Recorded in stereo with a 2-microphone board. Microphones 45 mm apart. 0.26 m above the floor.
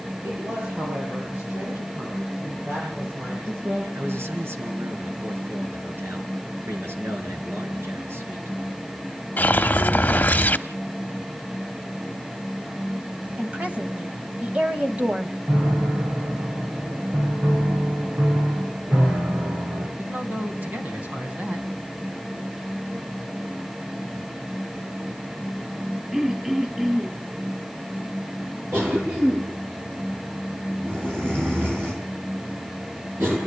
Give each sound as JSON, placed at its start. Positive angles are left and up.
{"t": 0.2, "sound": "a woman speaking", "side_deg": -80, "distance_m": 7.5}
{"t": 2.6, "sound": "a man speaking", "side_deg": -75, "distance_m": 9.5}
{"t": 3.9, "sound": "a man speaking", "side_deg": -65, "distance_m": 3.5}
{"t": 9.4, "sound": "a whoosh", "side_deg": 40, "distance_m": 0.8}
{"t": 13.4, "sound": "a woman speaking", "side_deg": -30, "distance_m": 1.6}
{"t": 15.5, "sound": "a piano", "side_deg": -55, "distance_m": 7.0}
{"t": 20.0, "sound": "a man speaking", "side_deg": -40, "distance_m": 2.5}
{"t": 26.1, "sound": "throat clearing", "side_deg": -15, "distance_m": 5.5}
{"t": 28.7, "sound": "a cough", "side_deg": -55, "distance_m": 8.5}